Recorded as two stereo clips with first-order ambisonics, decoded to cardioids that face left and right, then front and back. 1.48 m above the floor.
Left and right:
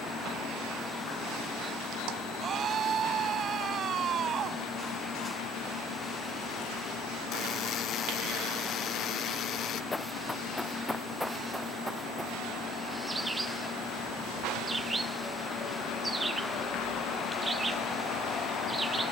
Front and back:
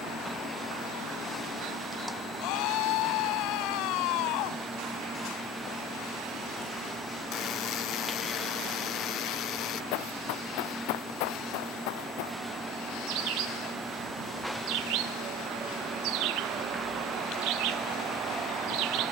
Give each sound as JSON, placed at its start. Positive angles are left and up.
{"t": 2.4, "sound": "a scream", "azimuth_deg": -25}
{"t": 7.3, "sound": "a buzzer", "azimuth_deg": 40}
{"t": 9.9, "sound": "running footsteps", "azimuth_deg": 10}
{"t": 13.1, "sound": "a bird", "azimuth_deg": -170}